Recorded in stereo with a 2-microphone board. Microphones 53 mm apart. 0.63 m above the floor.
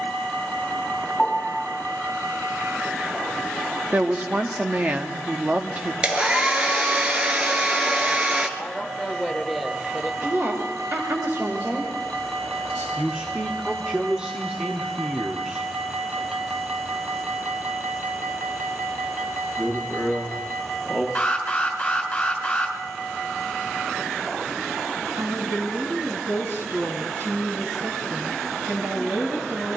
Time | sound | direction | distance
1.2 | a piano | 5° left (ahead or behind) | 4 m
3.9 | a woman speaking | 30° right (ahead or behind) | 1.0 m
6.0 | a hair dryer | 20° right (ahead or behind) | 1.9 m
8.6 | a woman speaking | 5° left (ahead or behind) | 2 m
10.2 | a woman speaking | 55° right (ahead or behind) | 2.5 m
13.0 | a man speaking | 20° right (ahead or behind) | 1.5 m
19.6 | a man speaking | 15° right (ahead or behind) | 8 m
21.1 | an alarm | 25° left (ahead or behind) | 4.5 m
25.2 | a woman speaking | 55° right (ahead or behind) | 5.5 m